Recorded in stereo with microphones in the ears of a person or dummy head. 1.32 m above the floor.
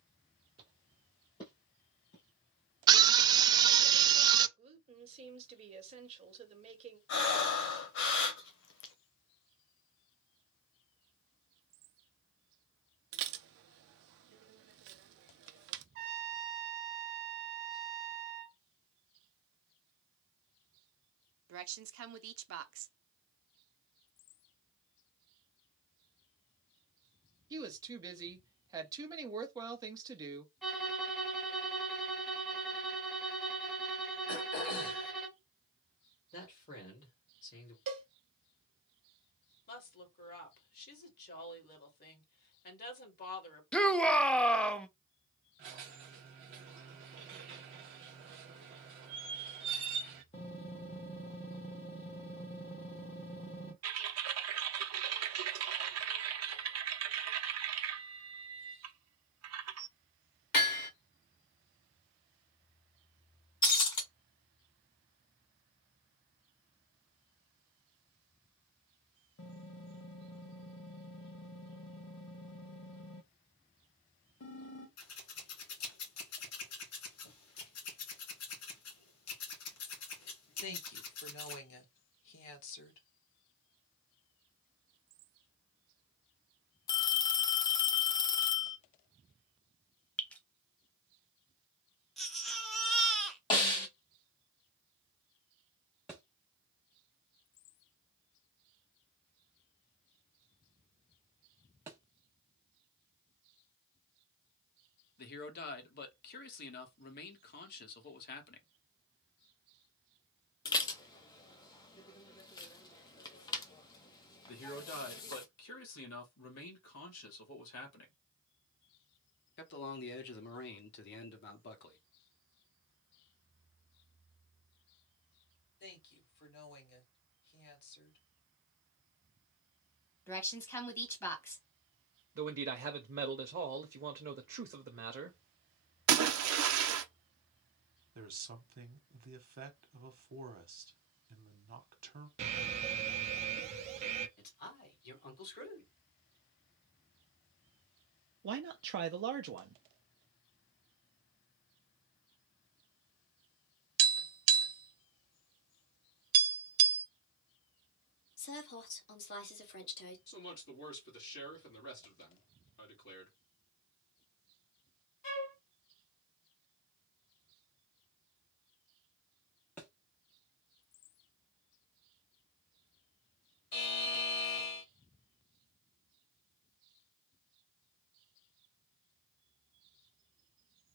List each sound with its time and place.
0.6 s footsteps: 25° right (ahead or behind), 1.5 m; by 2.2 s 45° left (ahead or behind), 1.9 m
2.9 s a scream: 25° right (ahead or behind), 0.5 m
4.6 s a woman speaking: 40° right (ahead or behind), 1.2 m
7.1 s breathing: 65° left (ahead or behind), 0.6 m
13.1 s dishes clattering: 65° right (ahead or behind), 0.5 m
15.9 s a trumpet: 60° right (ahead or behind), 0.8 m
21.5 s a woman speaking: 70° right (ahead or behind), 0.6 m
27.5 s a woman speaking: 20° right (ahead or behind), 0.8 m
30.6 s a violin: centre (ahead or behind), 1.2 m
34.3 s throat clearing: 50° left (ahead or behind), 1.6 m
36.3 s a man speaking: 40° left (ahead or behind), 1.6 m
37.9 s a cowbell: 35° right (ahead or behind), 1.2 m
39.7 s a woman speaking: 50° left (ahead or behind), 1.9 m
43.7 s a shout: 5° left (ahead or behind), 0.6 m
45.6 s a squeak: 25° right (ahead or behind), 0.6 m
50.3 s typing on a keyboard: 35° left (ahead or behind), 1.4 m
53.8 s typing on a keyboard: 80° right, 0.7 m
60.5 s hammering: 55° left (ahead or behind), 2 m
63.6 s breaking glass: 25° left (ahead or behind), 1.4 m
69.4 s typing on a keyboard: 70° left (ahead or behind), 1.0 m
75.0 s scissors: 80° left, 1.8 m
80.6 s a woman speaking: 70° left (ahead or behind), 1.2 m
86.9 s a phone ringing: 20° left (ahead or behind), 0.5 m
90.2 s dripping: 10° left (ahead or behind), 0.5 m
92.2 s a baby crying: 5° left (ahead or behind), 0.5 m
93.5 s a snare drum: 25° left (ahead or behind), 1.3 m
96.1 s a thud: centre (ahead or behind), 0.7 m
101.9 s a thud: 15° right (ahead or behind), 0.9 m
105.2 s a man speaking: 50° left (ahead or behind), 1.1 m
110.7 s dishes clattering: 20° left (ahead or behind), 0.7 m
114.5 s a man speaking: 75° left (ahead or behind), 1.4 m
119.6 s a man speaking: 60° left (ahead or behind), 0.9 m
125.8 s a woman speaking: 55° left (ahead or behind), 2 m
130.3 s a woman speaking: 10° left (ahead or behind), 1.4 m
132.3 s a man speaking: 45° right (ahead or behind), 0.6 m
136.1 s a splash: 75° right (ahead or behind), 0.7 m
138.2 s a man speaking: 45° right (ahead or behind), 0.8 m
142.4 s an alarm: 40° right (ahead or behind), 0.7 m
144.4 s a man speaking: 50° left (ahead or behind), 2.0 m
148.4 s a man speaking: 60° right (ahead or behind), 0.5 m
154.0 s tapping: 70° right (ahead or behind), 0.9 m
158.4 s a woman speaking: 60° left (ahead or behind), 1.7 m
160.3 s a man speaking: 60° left (ahead or behind), 1.7 m
165.2 s a flute: 40° left (ahead or behind), 2.5 m
169.8 s a thud: 10° left (ahead or behind), 0.8 m
173.7 s a buzzer: 55° left (ahead or behind), 1.8 m